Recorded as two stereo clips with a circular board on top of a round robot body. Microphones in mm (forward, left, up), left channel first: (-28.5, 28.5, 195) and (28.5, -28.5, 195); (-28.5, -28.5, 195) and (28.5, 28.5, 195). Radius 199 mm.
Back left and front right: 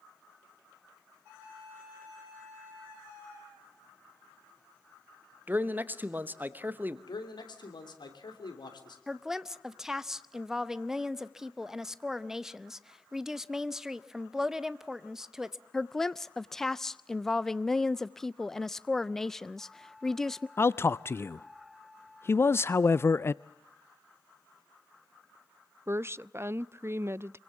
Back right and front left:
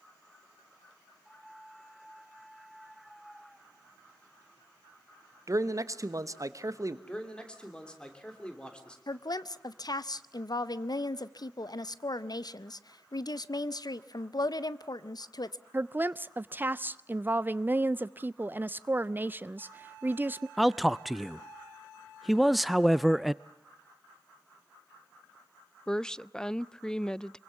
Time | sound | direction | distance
5.5 | a man speaking | 15° left | 1.4 m
7.1 | a man speaking | 145° left | 3.5 m
9.1 | a woman speaking | 130° right | 0.9 m
15.7 | a woman speaking | 55° left | 0.6 m
20.6 | a man speaking | 135° left | 0.6 m
25.9 | a woman speaking | 60° right | 0.5 m